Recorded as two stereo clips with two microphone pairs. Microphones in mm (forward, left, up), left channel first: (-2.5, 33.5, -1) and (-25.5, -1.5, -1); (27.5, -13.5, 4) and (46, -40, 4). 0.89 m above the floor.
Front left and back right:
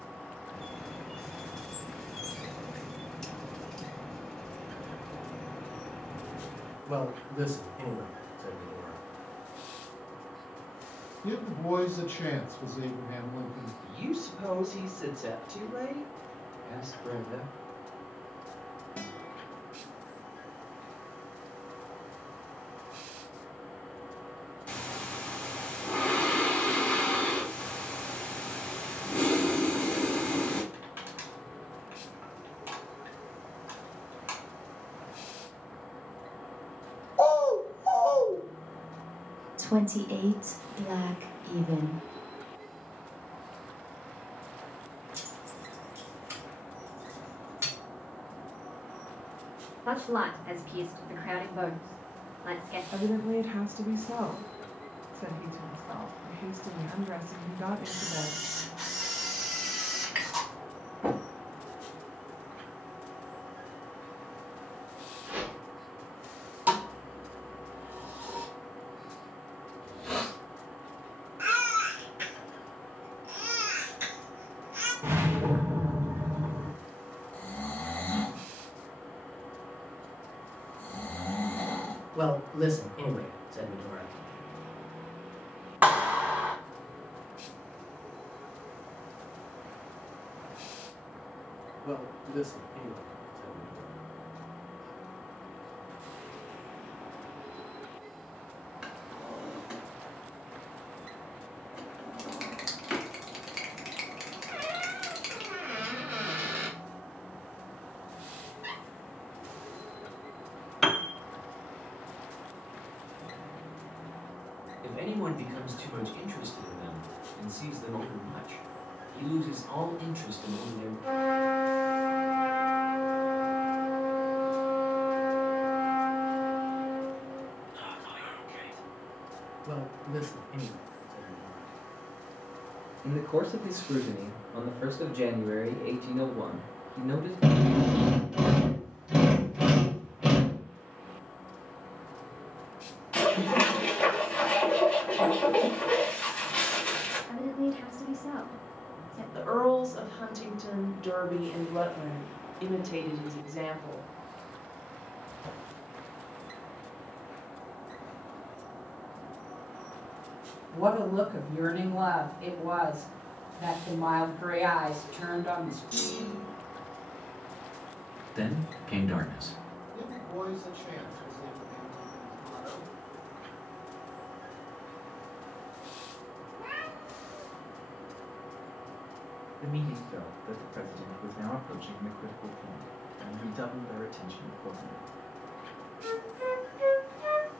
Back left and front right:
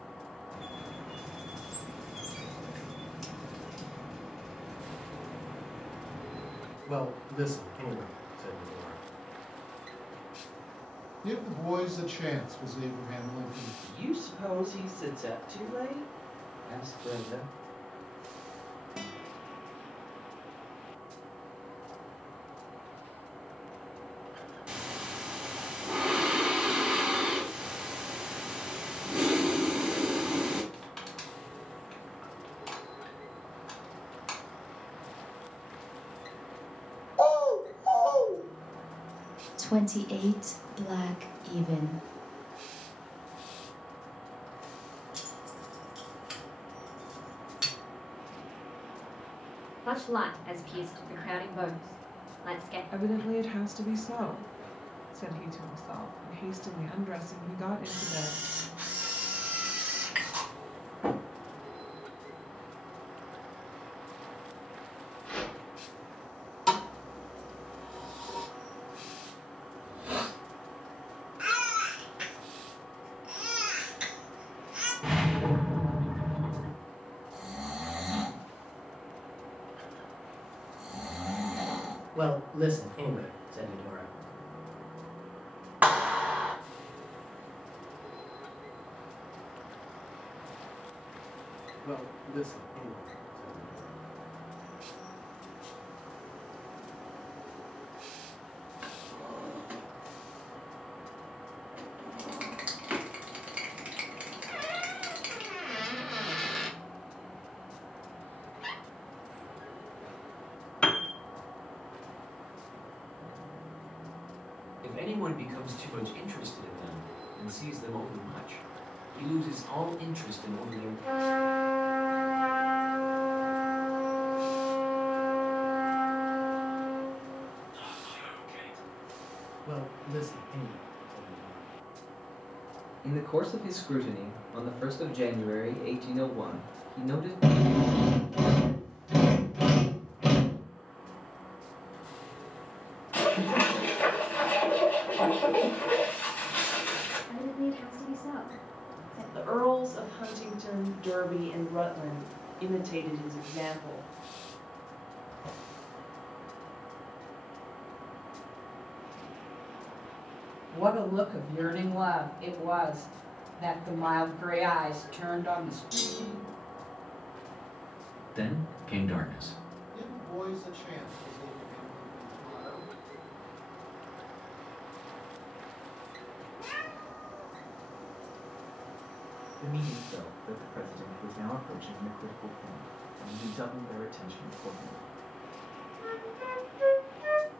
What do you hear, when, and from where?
0.5 s a squeak: 10° left, 0.7 m
6.9 s a man speaking: 150° right, 1.5 m
11.2 s a man speaking: 40° left, 0.7 m
13.8 s a woman speaking: 55° right, 1.3 m
19.0 s a guitar: 10° left, 0.6 m
24.7 s breathing: straight ahead, 0.7 m
30.7 s crushing: 155° right, 1.5 m
37.2 s a bird: 90° left, 0.6 m
39.6 s a woman speaking: 140° right, 0.7 m
45.1 s keys jangling: 125° right, 1.0 m
49.9 s a woman speaking: 150° right, 0.9 m
52.9 s a woman speaking: 145° right, 0.6 m
57.9 s a camera shutter: 35° right, 0.7 m
60.1 s tapping: 85° right, 1.6 m
65.2 s a whoosh: 175° right, 0.8 m
66.7 s a thud: 155° right, 1.3 m
69.8 s a hiss: 25° right, 0.8 m
71.4 s a baby crying: 105° right, 0.8 m
75.0 s a whoosh: 135° right, 0.7 m
77.3 s snoring: 15° left, 0.8 m
82.2 s a man speaking: 35° right, 1.1 m
85.8 s a clap: 80° right, 1.6 m
91.8 s a man speaking: 155° left, 0.8 m
98.8 s a drawer: 50° right, 1.1 m
102.2 s a finger snap: 45° right, 0.9 m
104.5 s a squeak: 150° right, 0.7 m
110.8 s a piano: 145° left, 0.7 m
114.8 s a man speaking: 80° right, 1.4 m
121.0 s a trumpet: 75° right, 1.4 m
127.7 s whispering: 105° right, 1.3 m
129.7 s a man speaking: 165° right, 0.7 m
133.0 s a man speaking: 145° right, 0.8 m
137.4 s a drill: 115° right, 0.8 m
143.1 s dishes clattering: 115° left, 0.8 m
147.3 s a woman speaking: 150° left, 0.6 m
149.3 s a woman speaking: 35° right, 1.0 m
155.3 s a drawer: 160° right, 1.4 m
160.7 s a woman speaking: 75° right, 1.6 m
165.9 s a clunk: 30° left, 0.9 m
168.3 s a man speaking: 145° left, 1.1 m
169.9 s a man speaking: 155° right, 1.4 m
176.5 s a cat meowing: 165° right, 0.9 m
179.6 s a man speaking: 80° right, 0.9 m
186.0 s a flute: 70° right, 1.5 m